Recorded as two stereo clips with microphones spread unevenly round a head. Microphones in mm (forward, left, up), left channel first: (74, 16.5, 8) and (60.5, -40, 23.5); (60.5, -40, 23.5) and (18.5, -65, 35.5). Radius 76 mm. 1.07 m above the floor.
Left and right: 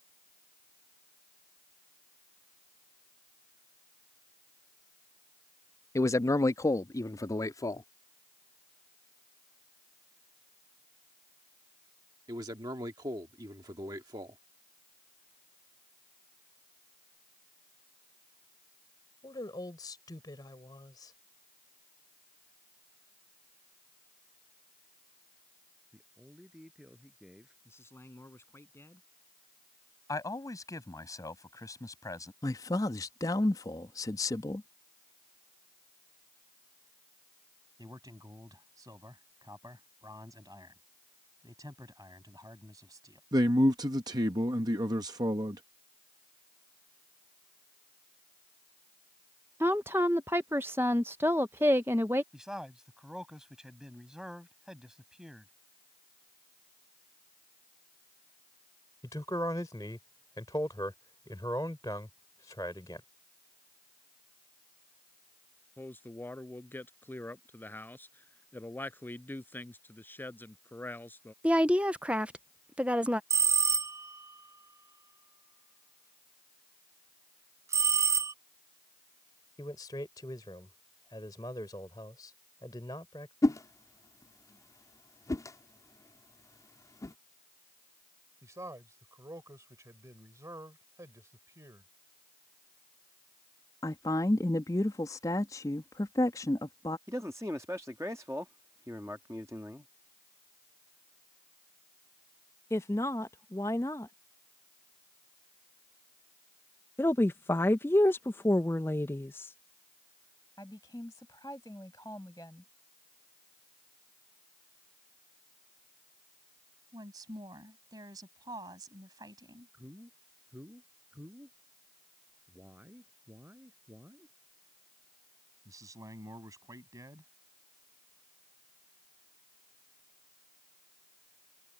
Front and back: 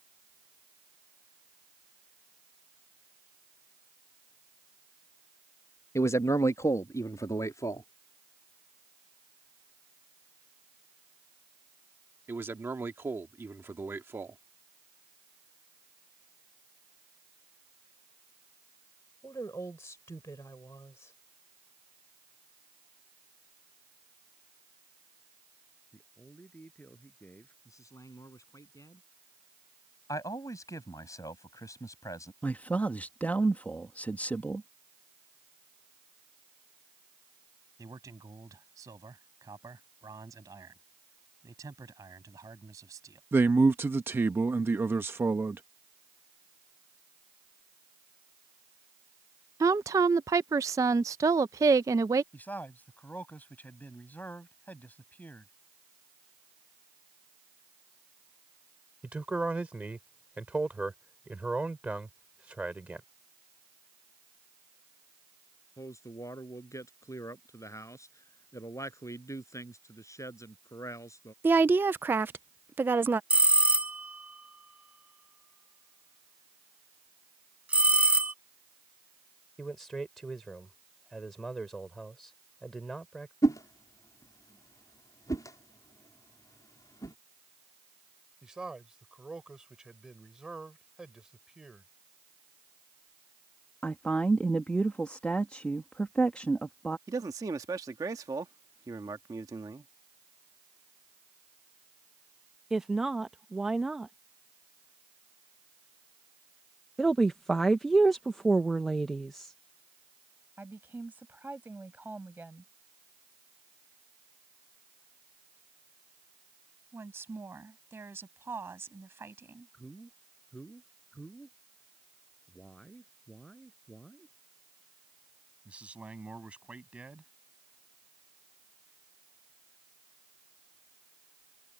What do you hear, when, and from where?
6.0 s a man speaking: 55° left; by 7.9 s 60° left
12.3 s a man speaking: 110° right
19.2 s a woman speaking: 85° left
25.9 s a man speaking: 25° right
27.6 s a man speaking: 35° left
30.1 s a man speaking: 55° left
32.4 s a man speaking: 100° left
37.8 s a man speaking: 165° right
43.3 s a man speaking: 105° right
49.6 s a woman speaking: 175° right
52.3 s a man speaking: 25° right
59.0 s a man speaking: 135° left
65.8 s a man speaking: 20° left
71.4 s a woman speaking: 170° left
73.3 s a bell: 95° right
79.6 s a man speaking: 120° left
83.4 s a whoosh: 50° left
88.4 s a man speaking: 75° right
93.8 s a woman speaking: 110° left
97.1 s a man speaking: 175° right
102.7 s a woman speaking: 125° left
107.0 s a woman speaking: 110° left
110.6 s a woman speaking: 140° left
116.9 s a woman speaking: 110° right
119.7 s a man speaking: 45° right
125.7 s a man speaking: 85° right